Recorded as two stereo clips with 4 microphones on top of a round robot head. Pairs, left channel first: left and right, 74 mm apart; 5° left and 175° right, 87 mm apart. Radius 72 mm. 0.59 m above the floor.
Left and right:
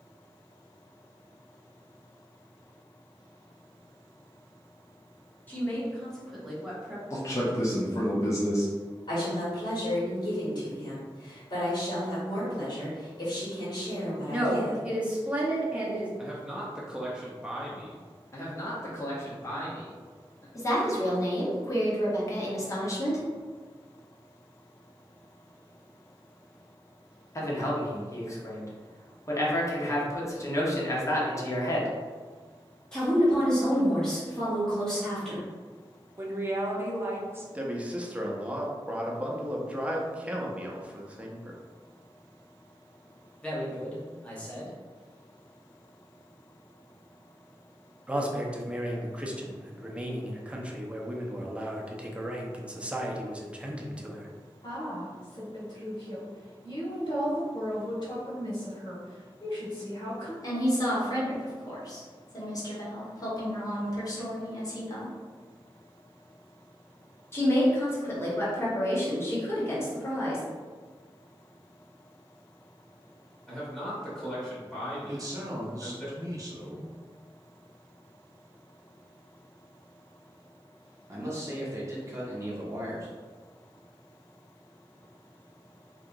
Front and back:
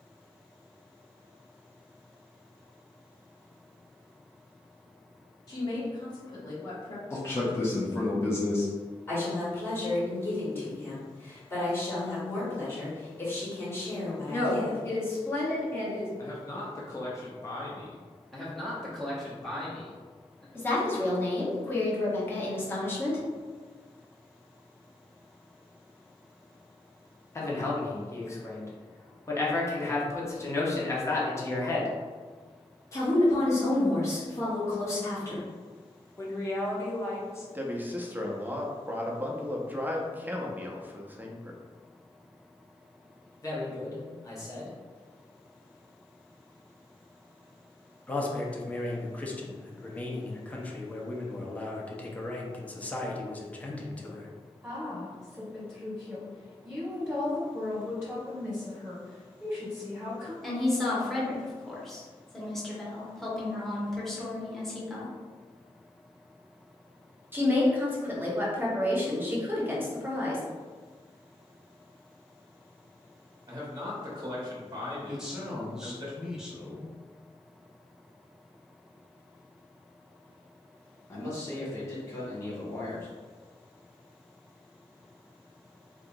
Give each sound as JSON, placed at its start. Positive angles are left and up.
{"t": 5.5, "sound": "a woman speaking", "azimuth_deg": 30, "distance_m": 2.0}
{"t": 7.1, "sound": "a man speaking", "azimuth_deg": 55, "distance_m": 0.8}
{"t": 9.1, "sound": "a woman speaking", "azimuth_deg": 65, "distance_m": 1.7}
{"t": 14.3, "sound": "a woman speaking", "azimuth_deg": -30, "distance_m": 0.9}
{"t": 16.2, "sound": "a man speaking", "azimuth_deg": -15, "distance_m": 0.6}
{"t": 18.3, "sound": "a man speaking", "azimuth_deg": 90, "distance_m": 0.9}
{"t": 20.6, "sound": "a woman speaking", "azimuth_deg": 60, "distance_m": 1.3}
{"t": 27.4, "sound": "a man speaking", "azimuth_deg": 55, "distance_m": 1.1}
{"t": 32.9, "sound": "a woman speaking", "azimuth_deg": 15, "distance_m": 1.2}
{"t": 36.2, "sound": "a woman speaking", "azimuth_deg": -40, "distance_m": 0.9}
{"t": 37.5, "sound": "a man speaking", "azimuth_deg": -140, "distance_m": 0.6}
{"t": 43.4, "sound": "a man speaking", "azimuth_deg": 25, "distance_m": 1.1}
{"t": 48.1, "sound": "a man speaking", "azimuth_deg": -40, "distance_m": 0.6}
{"t": 54.6, "sound": "a woman speaking", "azimuth_deg": 110, "distance_m": 1.4}
{"t": 60.4, "sound": "a woman speaking", "azimuth_deg": 90, "distance_m": 1.4}
{"t": 67.3, "sound": "a woman speaking", "azimuth_deg": 130, "distance_m": 1.2}
{"t": 73.5, "sound": "a man speaking", "azimuth_deg": 180, "distance_m": 1.0}
{"t": 75.1, "sound": "a man speaking", "azimuth_deg": -95, "distance_m": 0.9}
{"t": 81.1, "sound": "a man speaking", "azimuth_deg": -50, "distance_m": 1.5}